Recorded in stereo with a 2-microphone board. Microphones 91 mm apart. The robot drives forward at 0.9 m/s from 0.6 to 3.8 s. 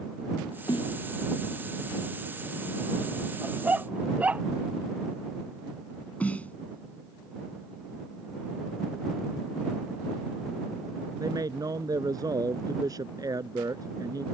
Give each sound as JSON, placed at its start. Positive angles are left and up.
{"t": 0.7, "sound": "a snare drum", "side_deg": 60}
{"t": 3.4, "sound": "a dog barking", "side_deg": -15}
{"t": 6.2, "sound": "a snare drum", "side_deg": 15}
{"t": 11.2, "sound": "a man speaking", "side_deg": -45}